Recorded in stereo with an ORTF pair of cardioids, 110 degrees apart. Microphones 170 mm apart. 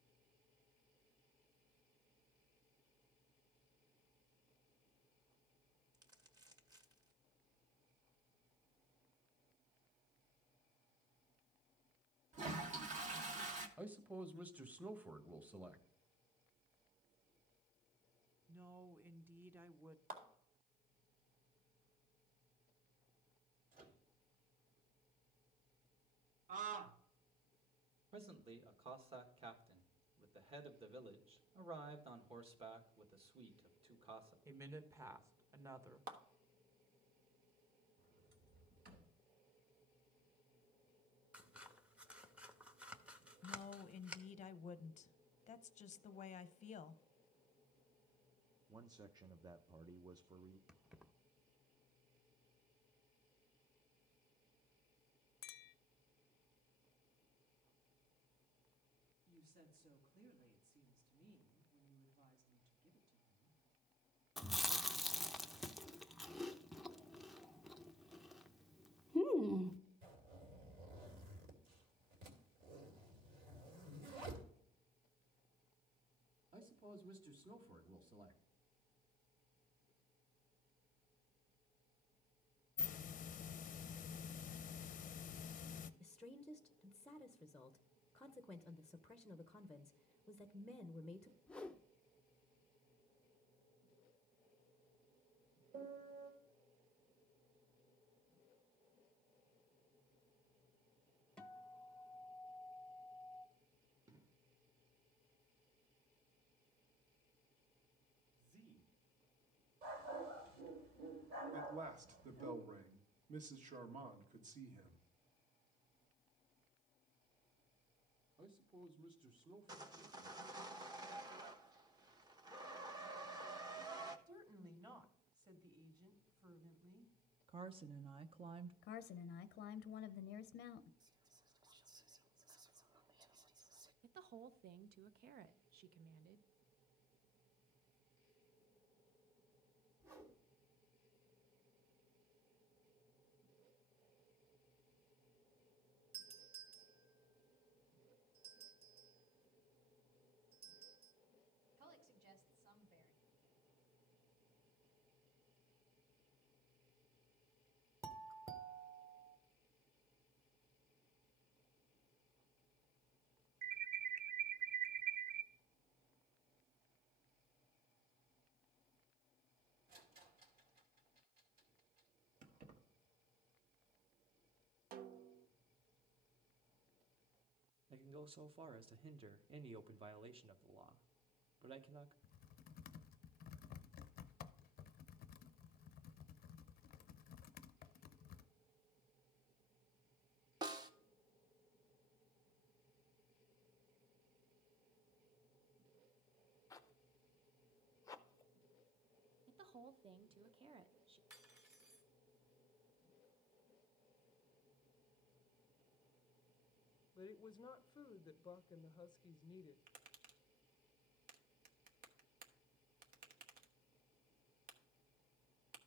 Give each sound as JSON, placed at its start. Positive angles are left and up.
{"t": 5.9, "sound": "crumpling", "azimuth_deg": -25, "distance_m": 1.6}
{"t": 12.3, "sound": "a toilet flushing", "azimuth_deg": -45, "distance_m": 1.5}
{"t": 13.8, "sound": "a man speaking", "azimuth_deg": -10, "distance_m": 1.2}
{"t": 18.5, "sound": "a woman speaking", "azimuth_deg": -10, "distance_m": 0.7}
{"t": 20.1, "sound": "a clap", "azimuth_deg": -55, "distance_m": 2.0}
{"t": 23.7, "sound": "a microwave", "azimuth_deg": -50, "distance_m": 1.8}
{"t": 26.5, "sound": "a scream", "azimuth_deg": -45, "distance_m": 1.1}
{"t": 28.1, "sound": "a man speaking", "azimuth_deg": -35, "distance_m": 1.7}
{"t": 34.5, "sound": "a woman speaking", "azimuth_deg": -15, "distance_m": 1.1}
{"t": 36.1, "sound": "a clap", "azimuth_deg": -65, "distance_m": 1.4}
{"t": 38.0, "sound": "a sliding door", "azimuth_deg": -70, "distance_m": 3.0}
{"t": 41.3, "sound": "scissors", "azimuth_deg": -5, "distance_m": 0.9}
{"t": 43.4, "sound": "a woman speaking", "azimuth_deg": 40, "distance_m": 0.7}
{"t": 48.7, "sound": "a man speaking", "azimuth_deg": -20, "distance_m": 0.6}
{"t": 50.7, "sound": "keys jangling", "azimuth_deg": -5, "distance_m": 0.6}
{"t": 55.4, "sound": "a clink", "azimuth_deg": 65, "distance_m": 0.6}
{"t": 59.3, "sound": "a woman speaking", "azimuth_deg": -65, "distance_m": 2.5}
{"t": 64.4, "sound": "chewing", "azimuth_deg": 0, "distance_m": 0.6}
{"t": 70.0, "sound": "a zipper", "azimuth_deg": -65, "distance_m": 2.5}
{"t": 76.5, "sound": "a man speaking", "azimuth_deg": -50, "distance_m": 2.5}
{"t": 82.8, "sound": "a hiss", "azimuth_deg": 50, "distance_m": 0.6}
{"t": 86.0, "sound": "a woman speaking", "azimuth_deg": 5, "distance_m": 0.8}
{"t": 91.5, "sound": "a whoosh", "azimuth_deg": 5, "distance_m": 0.5}
{"t": 95.7, "sound": "a piano", "azimuth_deg": -70, "distance_m": 2.5}
{"t": 101.4, "sound": "a guitar", "azimuth_deg": 5, "distance_m": 0.9}
{"t": 104.1, "sound": "an explosion", "azimuth_deg": -20, "distance_m": 1.1}
{"t": 108.4, "sound": "a man speaking", "azimuth_deg": -45, "distance_m": 2.5}
{"t": 109.8, "sound": "a dog barking", "azimuth_deg": -70, "distance_m": 2.5}
{"t": 111.5, "sound": "a man speaking", "azimuth_deg": -45, "distance_m": 1.7}
{"t": 118.4, "sound": "a man speaking", "azimuth_deg": -30, "distance_m": 1.2}
{"t": 119.7, "sound": "sawing", "azimuth_deg": -20, "distance_m": 1.1}
{"t": 124.3, "sound": "a woman speaking", "azimuth_deg": -20, "distance_m": 1.9}
{"t": 127.5, "sound": "a woman speaking", "azimuth_deg": -30, "distance_m": 0.7}
{"t": 128.8, "sound": "a woman speaking", "azimuth_deg": 70, "distance_m": 0.6}
{"t": 131.0, "sound": "whispering", "azimuth_deg": -25, "distance_m": 0.8}
{"t": 134.0, "sound": "a woman speaking", "azimuth_deg": -60, "distance_m": 0.6}
{"t": 140.0, "sound": "a whoosh", "azimuth_deg": -15, "distance_m": 1.8}
{"t": 146.1, "sound": "a doorbell", "azimuth_deg": -65, "distance_m": 2.0}
{"t": 151.8, "sound": "a woman speaking", "azimuth_deg": -60, "distance_m": 2.5}
{"t": 158.0, "sound": "a doorbell", "azimuth_deg": -15, "distance_m": 1.1}
{"t": 163.6, "sound": "an alarm", "azimuth_deg": -55, "distance_m": 0.6}
{"t": 169.9, "sound": "a rattle", "azimuth_deg": -60, "distance_m": 2.5}
{"t": 172.4, "sound": "keys jangling", "azimuth_deg": -45, "distance_m": 1.3}
{"t": 174.9, "sound": "a snare drum", "azimuth_deg": -55, "distance_m": 0.7}
{"t": 177.9, "sound": "a man speaking", "azimuth_deg": -30, "distance_m": 1.0}
{"t": 182.2, "sound": "typing on a keyboard", "azimuth_deg": 55, "distance_m": 0.6}
{"t": 190.6, "sound": "a snare drum", "azimuth_deg": -25, "distance_m": 0.9}
{"t": 196.7, "sound": "a zipper", "azimuth_deg": 20, "distance_m": 0.6}
{"t": 199.5, "sound": "a woman speaking", "azimuth_deg": -35, "distance_m": 0.9}
{"t": 201.3, "sound": "cutlery clinking", "azimuth_deg": -15, "distance_m": 2.0}
{"t": 207.2, "sound": "a woman speaking", "azimuth_deg": 25, "distance_m": 0.6}
{"t": 209.9, "sound": "tapping", "azimuth_deg": -55, "distance_m": 1.1}